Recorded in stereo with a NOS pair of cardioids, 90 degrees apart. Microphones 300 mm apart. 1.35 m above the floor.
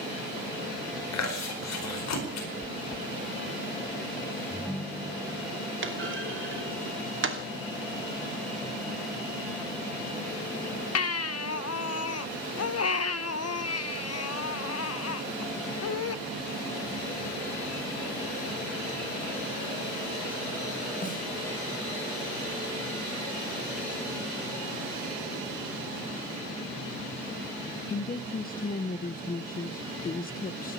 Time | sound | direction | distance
1.1 | chewing | 65° left | 4.5 m
2.6 | chewing | 5° right | 1.8 m
4.5 | a ringtone | straight ahead | 1.0 m
5.8 | a clunk | 45° right | 3 m
10.9 | a baby crying | 60° left | 0.8 m
21.0 | a snare drum | 30° left | 5 m
27.9 | a woman speaking | 30° left | 0.6 m